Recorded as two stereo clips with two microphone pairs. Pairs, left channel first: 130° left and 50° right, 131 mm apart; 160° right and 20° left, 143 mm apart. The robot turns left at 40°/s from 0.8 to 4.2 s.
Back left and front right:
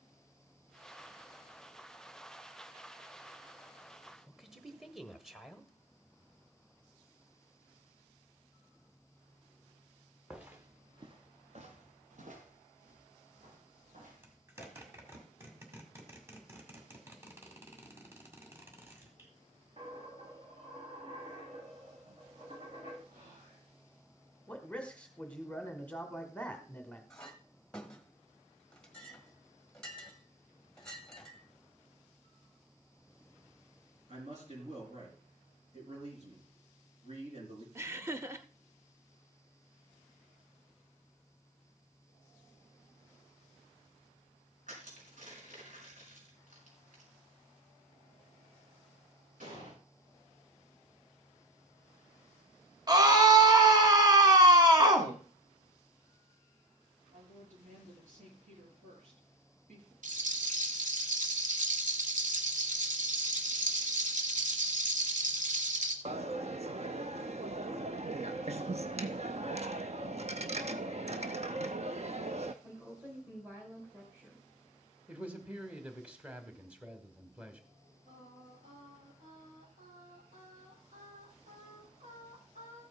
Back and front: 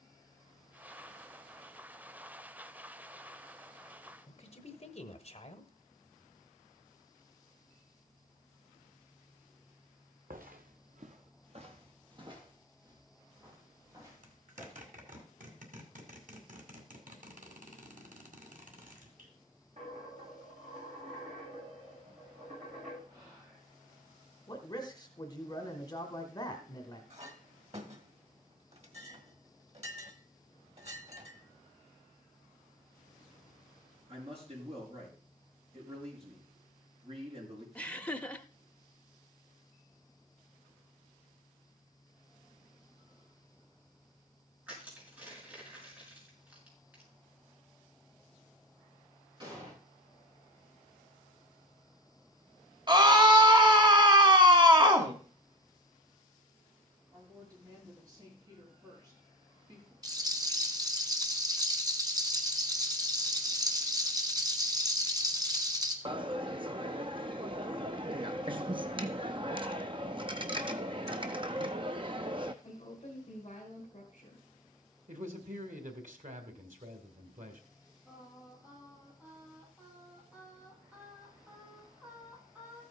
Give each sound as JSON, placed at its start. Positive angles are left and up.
{"t": 4.3, "sound": "a woman speaking", "azimuth_deg": -140, "distance_m": 1.2}
{"t": 10.3, "sound": "footsteps", "azimuth_deg": 30, "distance_m": 1.4}
{"t": 14.2, "sound": "a zipper", "azimuth_deg": 15, "distance_m": 2.0}
{"t": 19.8, "sound": "a dropped coin", "azimuth_deg": -20, "distance_m": 7.5}
{"t": 23.1, "sound": "whispering", "azimuth_deg": -45, "distance_m": 5.0}
{"t": 24.5, "sound": "a man speaking", "azimuth_deg": -165, "distance_m": 1.4}
{"t": 27.1, "sound": "a clink", "azimuth_deg": 45, "distance_m": 1.6}
{"t": 34.1, "sound": "a man speaking", "azimuth_deg": -25, "distance_m": 5.5}
{"t": 37.8, "sound": "laughter", "azimuth_deg": -95, "distance_m": 0.9}
{"t": 44.7, "sound": "crushing", "azimuth_deg": -60, "distance_m": 5.0}
{"t": 49.4, "sound": "an explosion", "azimuth_deg": -40, "distance_m": 6.0}
{"t": 52.9, "sound": "a scream", "azimuth_deg": -15, "distance_m": 1.2}
{"t": 57.1, "sound": "a woman speaking", "azimuth_deg": -40, "distance_m": 7.5}
{"t": 60.0, "sound": "a rattle", "azimuth_deg": -40, "distance_m": 1.3}
{"t": 66.0, "sound": "a dropped coin", "azimuth_deg": -30, "distance_m": 0.8}
{"t": 72.6, "sound": "a woman speaking", "azimuth_deg": -120, "distance_m": 3.0}
{"t": 75.1, "sound": "a man speaking", "azimuth_deg": 25, "distance_m": 1.7}
{"t": 78.1, "sound": "singing", "azimuth_deg": -60, "distance_m": 7.0}